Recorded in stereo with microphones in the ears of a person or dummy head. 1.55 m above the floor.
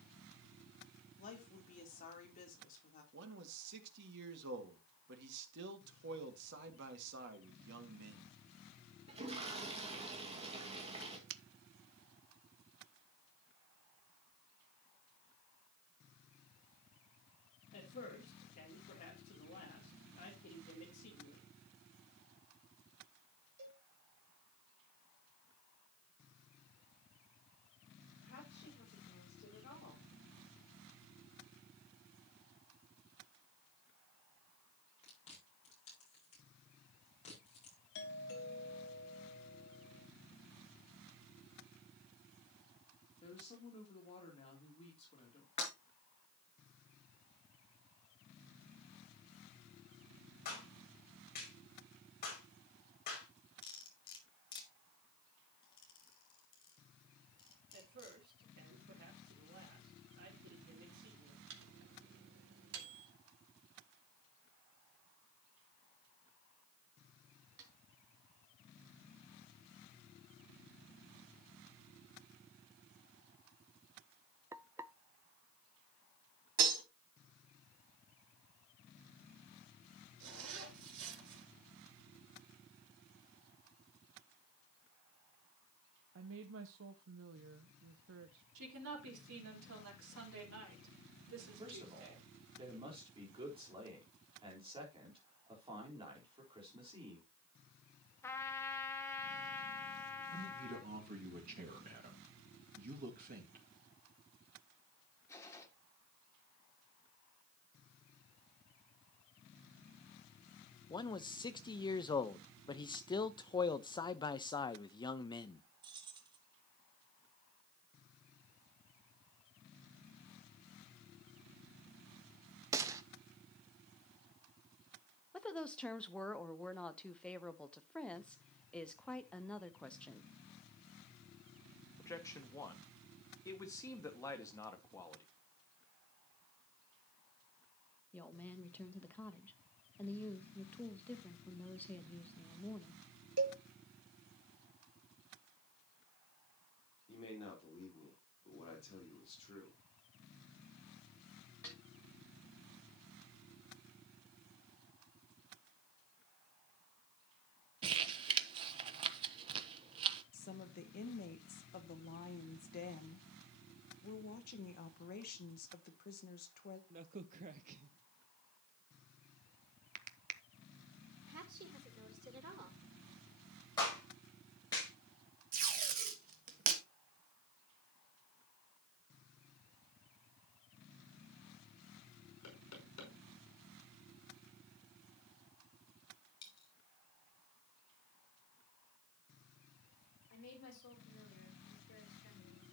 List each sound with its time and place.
1.2 s a woman speaking: 45° left (ahead or behind), 3.5 m
3.1 s a man speaking: 60° right (ahead or behind), 2 m
9.1 s a toilet flushing: 30° right (ahead or behind), 1.9 m
11.3 s a finger snap: 75° right (ahead or behind), 0.6 m
17.7 s a man speaking: 45° left (ahead or behind), 3 m
23.6 s a cowbell: 60° right (ahead or behind), 5 m
28.2 s a woman speaking: 50° left (ahead or behind), 6 m
35.0 s chewing: 35° left (ahead or behind), 7 m
38.0 s a doorbell: 70° left (ahead or behind), 2.5 m
43.2 s a woman speaking: 35° left (ahead or behind), 3 m
45.6 s breaking glass: 35° left (ahead or behind), 6 m
50.5 s a clap: 50° left (ahead or behind), 6 m
53.6 s cutlery clinking: 25° left (ahead or behind), 1.9 m
57.7 s a man speaking: 60° right (ahead or behind), 3.5 m
61.5 s a microwave: 75° right (ahead or behind), 2.5 m
67.6 s a snare drum: 65° right (ahead or behind), 3.5 m
74.5 s frying: 15° right (ahead or behind), 0.5 m
76.6 s breaking glass: 55° right (ahead or behind), 5.5 m
80.2 s a zipper: 70° right (ahead or behind), 4 m
86.2 s a woman speaking: 70° right (ahead or behind), 0.9 m
88.5 s a woman speaking: 75° right (ahead or behind), 4.5 m
91.6 s a man speaking: 25° right (ahead or behind), 4 m
98.2 s a trumpet: 15° left (ahead or behind), 1.2 m
100.3 s a man speaking: 50° right (ahead or behind), 2 m
105.3 s a gunshot: 10° left (ahead or behind), 1.8 m
110.9 s a man speaking: 20° left (ahead or behind), 0.8 m
115.8 s keys jangling: 25° right (ahead or behind), 1.4 m
122.7 s a gunshot: 20° right (ahead or behind), 1.0 m
125.3 s a woman speaking: 5° left (ahead or behind), 0.8 m
132.0 s a man speaking: 15° left (ahead or behind), 1.7 m
138.1 s a woman speaking: 10° left (ahead or behind), 1.5 m
143.4 s a cowbell: 80° right, 1.6 m
147.1 s a man speaking: 30° left (ahead or behind), 4 m
151.6 s a snare drum: 15° left (ahead or behind), 7 m
157.8 s crumpling: 30° right (ahead or behind), 0.9 m
160.3 s a woman speaking: 50° left (ahead or behind), 1.4 m
166.9 s a crack: 45° right (ahead or behind), 0.8 m
171.3 s a woman speaking: 55° right (ahead or behind), 3.5 m
173.8 s a clap: 20° left (ahead or behind), 7.5 m
175.5 s tape being pulled: 50° right (ahead or behind), 1.5 m
182.4 s knocking: 75° left (ahead or behind), 5 m
186.4 s a dropped coin: 25° left (ahead or behind), 2 m
190.3 s a woman speaking: 60° left (ahead or behind), 4.5 m